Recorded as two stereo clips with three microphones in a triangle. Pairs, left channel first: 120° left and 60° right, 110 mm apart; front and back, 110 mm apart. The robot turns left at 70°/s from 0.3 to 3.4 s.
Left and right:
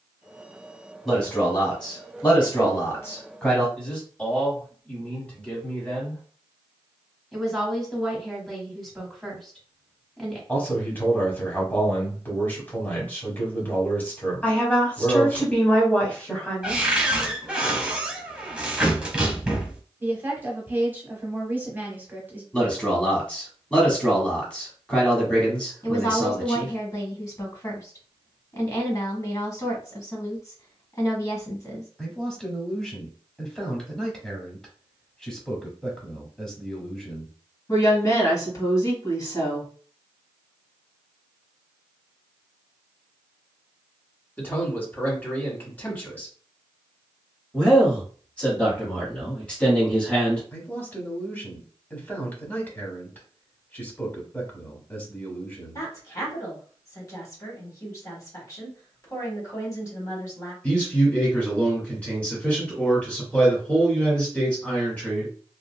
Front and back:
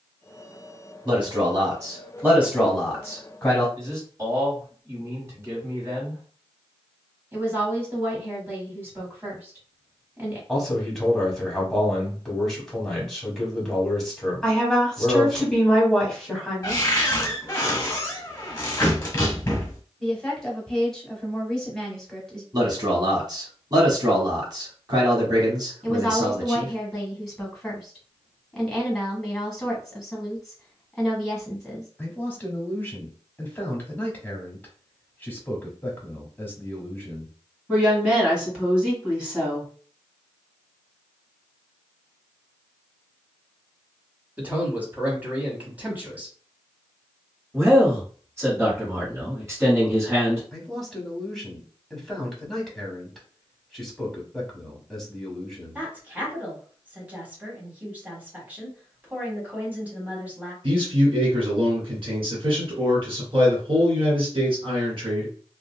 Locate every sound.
1.1 s a man speaking: 130° right, 1.2 m; by 3.7 s 65° left, 1.2 m
3.8 s a man speaking: straight behind, 1.7 m
7.3 s a woman speaking: 160° right, 1.4 m
10.5 s a man speaking: 85° left, 1.2 m
14.4 s a woman speaking: 80° left, 1.1 m
16.6 s a cupboard door: 10° left, 1.1 m
20.0 s a woman speaking: 75° right, 1.0 m
22.5 s a man speaking: 170° right, 1.3 m
25.8 s a woman speaking: 85° left, 1.4 m
32.0 s a man speaking: 45° left, 1.0 m
37.7 s a woman speaking: 105° left, 2 m
44.4 s a man speaking: 145° left, 1.1 m
47.5 s a man speaking: 175° right, 1.5 m
50.5 s a man speaking: 90° left, 1.0 m
55.8 s a woman speaking: 120° left, 1.3 m
60.6 s a man speaking: 170° right, 1.4 m